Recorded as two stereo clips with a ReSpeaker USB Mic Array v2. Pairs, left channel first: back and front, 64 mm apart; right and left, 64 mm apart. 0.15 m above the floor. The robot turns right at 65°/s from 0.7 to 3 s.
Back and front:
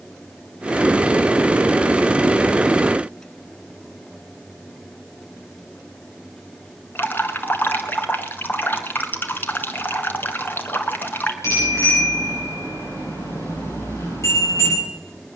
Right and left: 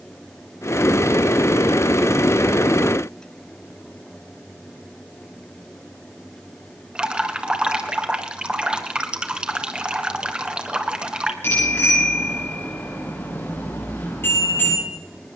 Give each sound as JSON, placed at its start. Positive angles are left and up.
{"t": 7.0, "sound": "dripping", "azimuth_deg": 150, "distance_m": 1.8}
{"t": 11.4, "sound": "a bicycle bell", "azimuth_deg": -140, "distance_m": 10.0}